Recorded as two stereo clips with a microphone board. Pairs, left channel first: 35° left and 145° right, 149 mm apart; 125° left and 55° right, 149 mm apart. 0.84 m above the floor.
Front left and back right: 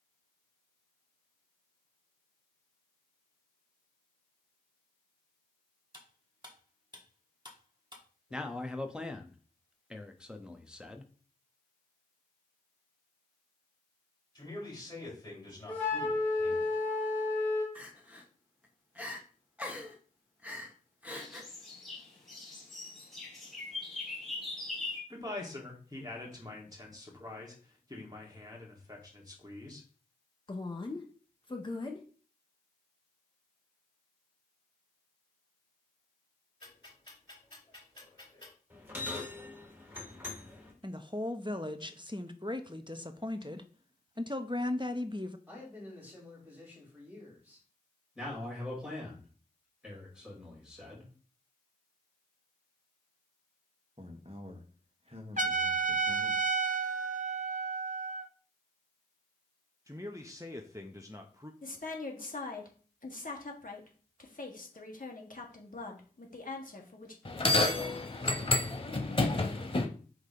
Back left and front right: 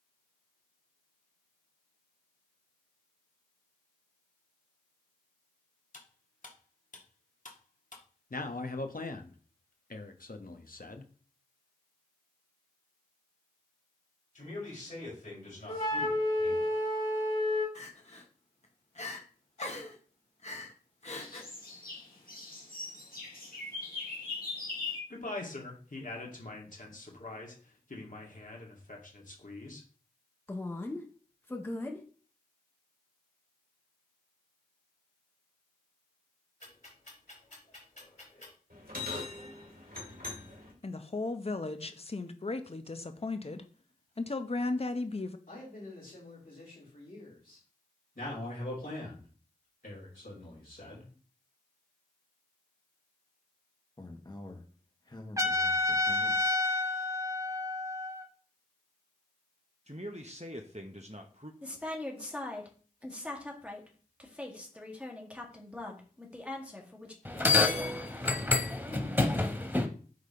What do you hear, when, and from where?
5.9 s cutlery clinking: 155° left, 1.2 m
8.3 s a man speaking: 130° left, 0.8 m
14.3 s a man speaking: 95° left, 4.5 m
15.7 s a flute: 115° left, 4.5 m
17.8 s crying: 140° left, 1.2 m
21.2 s a bird: 120° left, 3.5 m
25.1 s a man speaking: 150° left, 1.6 m
30.5 s a woman speaking: 60° left, 0.9 m
36.6 s ticking: 95° left, 4.5 m
38.7 s a bell: 70° right, 1.8 m
40.8 s a woman speaking: 165° left, 0.6 m
45.5 s a man speaking: 135° left, 3.5 m
48.1 s a man speaking: 130° left, 3.5 m
54.0 s a man speaking: straight behind, 1.2 m
55.4 s a trumpet: 125° right, 0.6 m
59.9 s a man speaking: 80° right, 0.6 m
61.6 s a woman speaking: 25° left, 1.6 m
67.2 s a bell: 15° left, 0.8 m